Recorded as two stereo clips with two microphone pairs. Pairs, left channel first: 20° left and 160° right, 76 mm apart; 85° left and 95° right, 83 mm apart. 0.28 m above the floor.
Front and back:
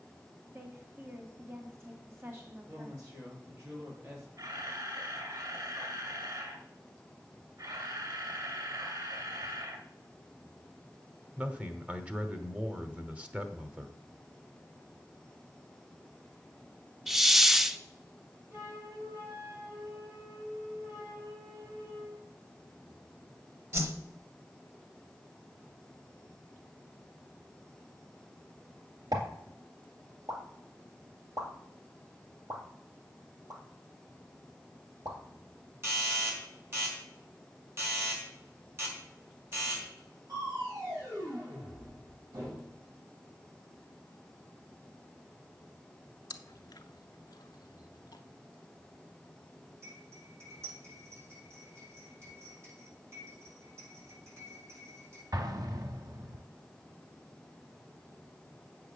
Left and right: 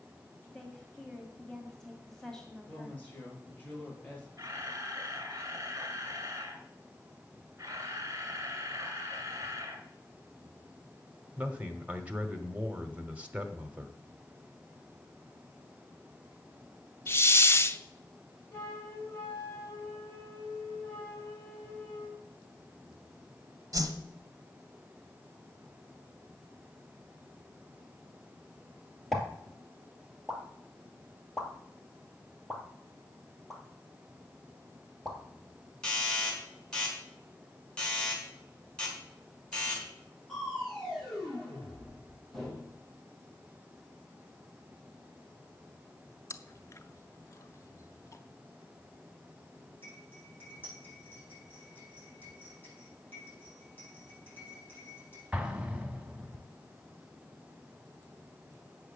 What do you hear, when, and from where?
0.5 s a woman speaking: 170° left, 1.7 m
2.7 s a woman speaking: 155° left, 5 m
4.4 s a camera shutter: 140° right, 1.9 m
11.4 s a man speaking: 135° right, 1.1 m
17.1 s a hiss: 120° left, 0.6 m
18.5 s a flute: 145° left, 4.5 m
23.7 s a whoosh: 125° right, 1.1 m
29.1 s a pop: 175° left, 2 m
35.8 s a doorbell: 160° left, 3 m
40.3 s crushing: 175° left, 6 m
46.3 s chewing: 40° left, 0.6 m
49.8 s cutlery clinking: 150° left, 7 m
55.3 s an explosion: 165° right, 1.0 m